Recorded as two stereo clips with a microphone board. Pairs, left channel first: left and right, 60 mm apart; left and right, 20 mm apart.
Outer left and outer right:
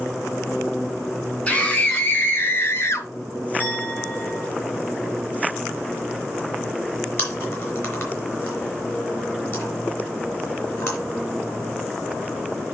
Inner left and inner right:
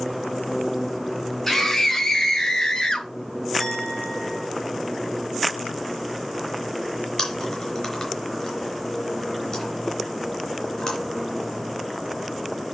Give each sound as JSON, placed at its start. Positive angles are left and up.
{"t": 1.5, "sound": "a scream", "side_deg": 25, "distance_m": 3.0}
{"t": 3.6, "sound": "a clink", "side_deg": 35, "distance_m": 3.5}
{"t": 7.2, "sound": "chewing", "side_deg": 40, "distance_m": 4.0}